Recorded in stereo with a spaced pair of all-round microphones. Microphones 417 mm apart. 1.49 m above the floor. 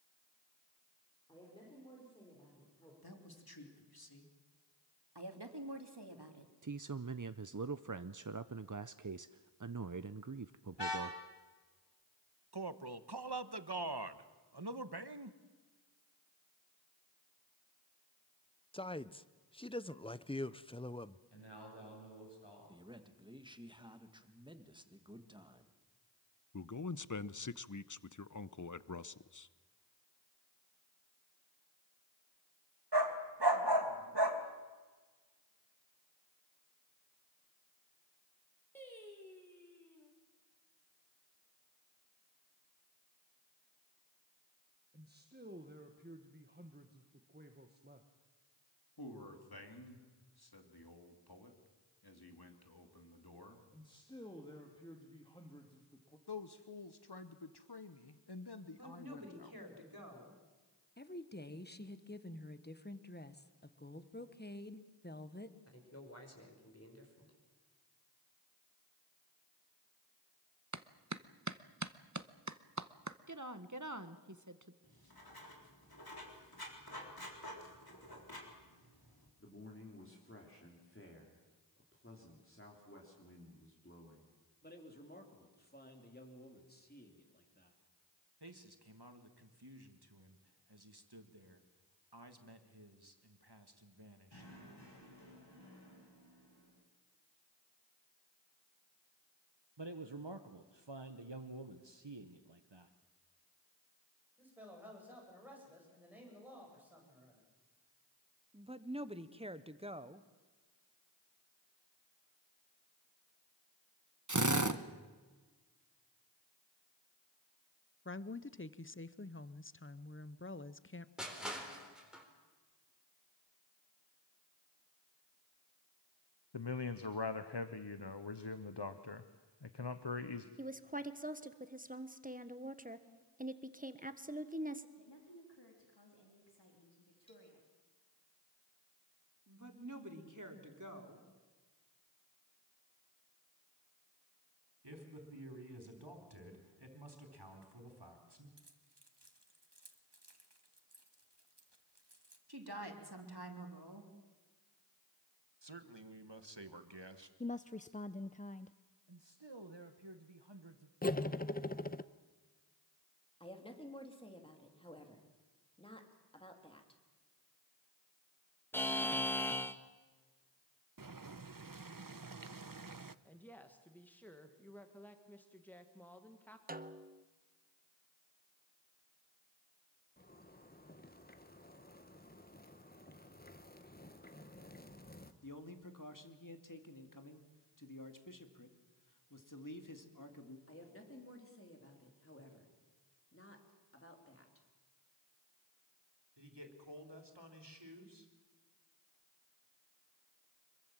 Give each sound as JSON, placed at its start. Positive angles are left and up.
{"t": 1.3, "sound": "a woman speaking", "side_deg": 10, "distance_m": 5.5}
{"t": 3.0, "sound": "a man speaking", "side_deg": 60, "distance_m": 3.0}
{"t": 5.2, "sound": "a woman speaking", "side_deg": -70, "distance_m": 2.5}
{"t": 6.6, "sound": "a man speaking", "side_deg": -45, "distance_m": 0.6}
{"t": 10.7, "sound": "a car horn", "side_deg": 75, "distance_m": 4.0}
{"t": 12.5, "sound": "a man speaking", "side_deg": -65, "distance_m": 1.2}
{"t": 18.7, "sound": "a man speaking", "side_deg": 15, "distance_m": 0.7}
{"t": 21.3, "sound": "a man speaking", "side_deg": 80, "distance_m": 8.0}
{"t": 22.7, "sound": "a man speaking", "side_deg": -10, "distance_m": 1.8}
{"t": 26.5, "sound": "a man speaking", "side_deg": 45, "distance_m": 0.7}
{"t": 32.9, "sound": "a dog barking", "side_deg": -70, "distance_m": 3.0}
{"t": 38.8, "sound": "singing", "side_deg": 5, "distance_m": 5.0}
{"t": 44.9, "sound": "a man speaking", "side_deg": -25, "distance_m": 1.5}
{"t": 49.0, "sound": "a man speaking", "side_deg": 60, "distance_m": 3.0}
{"t": 53.7, "sound": "a man speaking", "side_deg": 10, "distance_m": 2.0}
{"t": 56.3, "sound": "a woman speaking", "side_deg": 65, "distance_m": 1.0}
{"t": 58.6, "sound": "a woman speaking", "side_deg": -55, "distance_m": 4.5}
{"t": 61.0, "sound": "a woman speaking", "side_deg": 25, "distance_m": 1.3}
{"t": 65.7, "sound": "a man speaking", "side_deg": 35, "distance_m": 5.0}
{"t": 70.7, "sound": "a clap", "side_deg": -40, "distance_m": 0.9}
{"t": 73.3, "sound": "a woman speaking", "side_deg": -45, "distance_m": 1.4}
{"t": 74.8, "sound": "writing", "side_deg": 60, "distance_m": 4.0}
{"t": 79.4, "sound": "a man speaking", "side_deg": 30, "distance_m": 3.0}
{"t": 84.6, "sound": "a man speaking", "side_deg": 20, "distance_m": 3.5}
{"t": 88.4, "sound": "a man speaking", "side_deg": -65, "distance_m": 2.5}
{"t": 94.3, "sound": "knocking", "side_deg": 75, "distance_m": 9.5}
{"t": 99.8, "sound": "a man speaking", "side_deg": -85, "distance_m": 1.2}
{"t": 104.4, "sound": "a man speaking", "side_deg": -5, "distance_m": 9.0}
{"t": 108.5, "sound": "a woman speaking", "side_deg": -15, "distance_m": 1.0}
{"t": 114.3, "sound": "a drill", "side_deg": -45, "distance_m": 1.1}
{"t": 118.0, "sound": "a woman speaking", "side_deg": 30, "distance_m": 0.7}
{"t": 121.2, "sound": "crushing", "side_deg": 0, "distance_m": 4.0}
{"t": 126.5, "sound": "a man speaking", "side_deg": 75, "distance_m": 1.0}
{"t": 130.6, "sound": "a woman speaking", "side_deg": -20, "distance_m": 1.4}
{"t": 135.0, "sound": "a woman speaking", "side_deg": 75, "distance_m": 3.0}
{"t": 137.3, "sound": "a man speaking", "side_deg": 15, "distance_m": 5.5}
{"t": 139.5, "sound": "a woman speaking", "side_deg": -45, "distance_m": 3.5}
{"t": 144.8, "sound": "a man speaking", "side_deg": -75, "distance_m": 4.0}
{"t": 148.6, "sound": "keys jangling", "side_deg": -75, "distance_m": 2.0}
{"t": 152.5, "sound": "a woman speaking", "side_deg": -65, "distance_m": 3.0}
{"t": 155.6, "sound": "a man speaking", "side_deg": -85, "distance_m": 1.7}
{"t": 157.4, "sound": "a woman speaking", "side_deg": 20, "distance_m": 0.5}
{"t": 159.1, "sound": "a man speaking", "side_deg": -85, "distance_m": 1.4}
{"t": 161.0, "sound": "cutlery clinking", "side_deg": 20, "distance_m": 0.6}
{"t": 163.4, "sound": "a woman speaking", "side_deg": 10, "distance_m": 3.0}
{"t": 168.7, "sound": "a buzzer", "side_deg": 5, "distance_m": 1.2}
{"t": 171.0, "sound": "boiling", "side_deg": -50, "distance_m": 0.7}
{"t": 173.2, "sound": "a woman speaking", "side_deg": 5, "distance_m": 1.9}
{"t": 176.7, "sound": "a snare drum", "side_deg": -20, "distance_m": 0.8}
{"t": 180.2, "sound": "a zipper", "side_deg": 20, "distance_m": 1.2}
{"t": 185.4, "sound": "a man speaking", "side_deg": 50, "distance_m": 2.5}
{"t": 190.7, "sound": "a woman speaking", "side_deg": 30, "distance_m": 3.5}
{"t": 196.4, "sound": "a man speaking", "side_deg": -75, "distance_m": 3.5}